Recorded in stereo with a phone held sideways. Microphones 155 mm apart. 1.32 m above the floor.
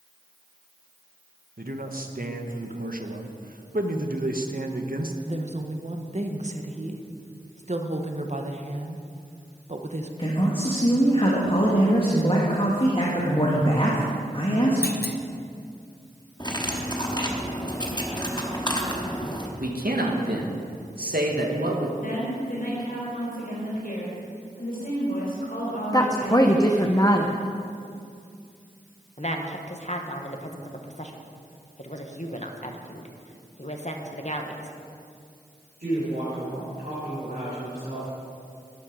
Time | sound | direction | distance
1.6 | a man speaking | 65° right (ahead or behind) | 1.1 m
5.3 | a woman speaking | 50° right (ahead or behind) | 0.9 m
10.2 | a man speaking | 35° left (ahead or behind) | 1.4 m
14.8 | a clunk | 85° left | 0.8 m
16.4 | cutlery clinking | 30° left (ahead or behind) | 1.3 m
19.6 | a man speaking | 75° right (ahead or behind) | 1.6 m
22.0 | a woman speaking | 70° left (ahead or behind) | 4 m
25.9 | a woman speaking | 25° left (ahead or behind) | 0.7 m
29.2 | a woman speaking | 50° left (ahead or behind) | 1.2 m
35.8 | a woman speaking | 55° right (ahead or behind) | 5 m